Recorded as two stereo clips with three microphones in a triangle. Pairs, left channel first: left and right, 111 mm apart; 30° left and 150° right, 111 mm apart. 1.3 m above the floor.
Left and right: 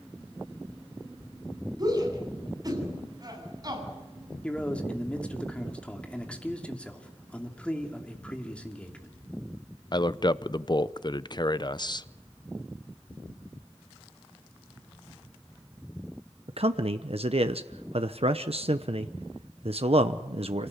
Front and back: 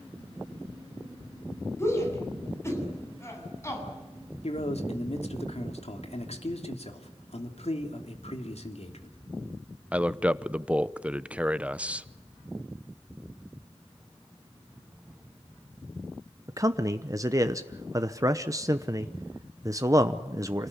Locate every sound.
1.8 s a shout: 35° right, 9 m
4.4 s a man speaking: 10° left, 3 m
9.9 s a man speaking: 135° left, 0.8 m
16.5 s a man speaking: 90° right, 0.9 m